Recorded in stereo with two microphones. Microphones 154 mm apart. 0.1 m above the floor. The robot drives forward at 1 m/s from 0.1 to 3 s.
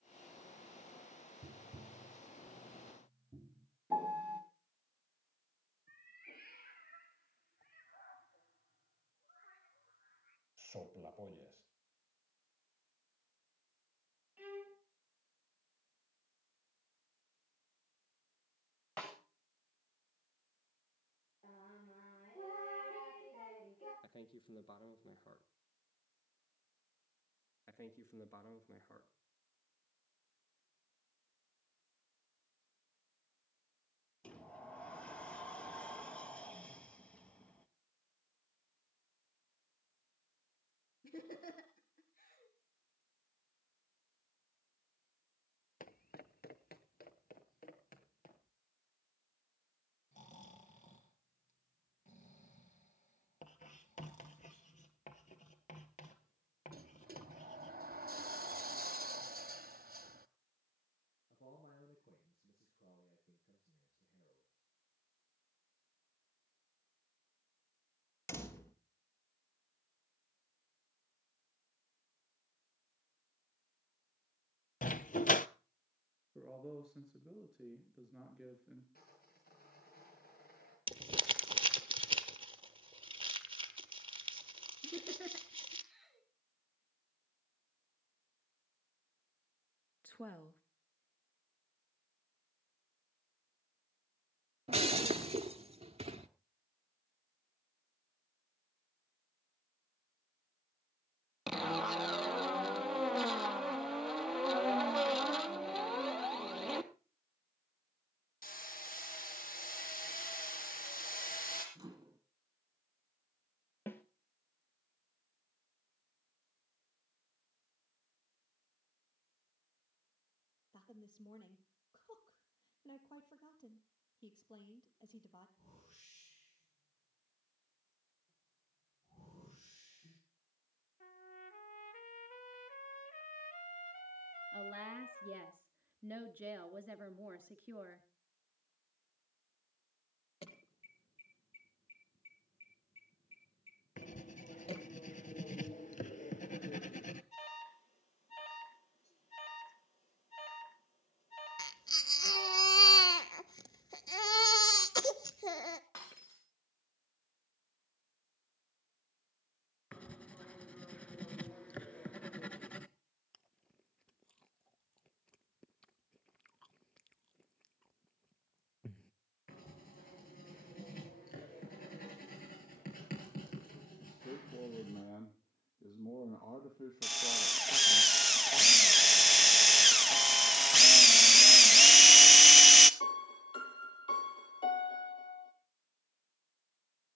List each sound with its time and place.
1.4 s tapping: 80° right, 0.8 m; by 3.7 s 25° right (ahead or behind), 1.7 m
3.9 s a piano: 10° right (ahead or behind), 3.5 m
5.9 s a cat meowing: 80° left, 2 m
10.6 s a man speaking: 15° right (ahead or behind), 2.5 m
14.4 s a violin: 10° right (ahead or behind), 0.8 m
19.0 s a snare drum: 5° left (ahead or behind), 7 m
21.4 s singing: 50° left (ahead or behind), 8 m
24.0 s a man speaking: 35° left (ahead or behind), 1.5 m
27.7 s a man speaking: 20° left (ahead or behind), 1.8 m
34.2 s a sliding door: 10° left (ahead or behind), 0.9 m
41.0 s laughter: 65° left (ahead or behind), 4.5 m
45.8 s footsteps: 60° left (ahead or behind), 0.7 m
50.1 s snoring: 50° left (ahead or behind), 4 m
53.4 s writing: 55° left (ahead or behind), 1.8 m
56.7 s a sliding door: 75° right (ahead or behind), 0.5 m
61.3 s a man speaking: 80° left, 6 m
68.3 s a door slam: 15° left (ahead or behind), 1.6 m
74.8 s a dog barking: 60° left (ahead or behind), 0.6 m
76.3 s a man speaking: centre (ahead or behind), 7.5 m
79.0 s sawing: 80° left, 6.5 m
80.9 s crumpling: 35° right (ahead or behind), 1.1 m
84.8 s laughter: centre (ahead or behind), 2 m
90.0 s a woman speaking: 10° left (ahead or behind), 1.4 m
94.7 s breaking glass: 40° right (ahead or behind), 0.8 m
101.5 s a zipper: centre (ahead or behind), 1.2 m
108.4 s hammering: 65° left (ahead or behind), 4 m
111.8 s a microwave: 25° right (ahead or behind), 2 m
113.9 s a snare drum: 15° left (ahead or behind), 1.0 m
120.7 s a woman speaking: 30° left (ahead or behind), 3 m
125.6 s a whoosh: 45° left (ahead or behind), 10 m
131.0 s a trumpet: 55° left (ahead or behind), 1.7 m
134.5 s a woman speaking: 15° right (ahead or behind), 1.2 m
140.4 s an alarm: 40° left (ahead or behind), 2 m
144.0 s writing: 55° left (ahead or behind), 0.7 m
147.3 s an alarm: 45° left (ahead or behind), 3 m
151.6 s a baby crying: 25° left (ahead or behind), 0.8 m
155.9 s breaking glass: 20° left (ahead or behind), 8.5 m
159.9 s writing: 10° left (ahead or behind), 0.6 m
163.3 s chewing: 5° left (ahead or behind), 0.5 m
169.5 s writing: 70° left (ahead or behind), 10 m
174.0 s a man speaking: 25° left (ahead or behind), 2.5 m
177.0 s a drill: centre (ahead or behind), 0.8 m
183.0 s a piano: 30° left (ahead or behind), 2.5 m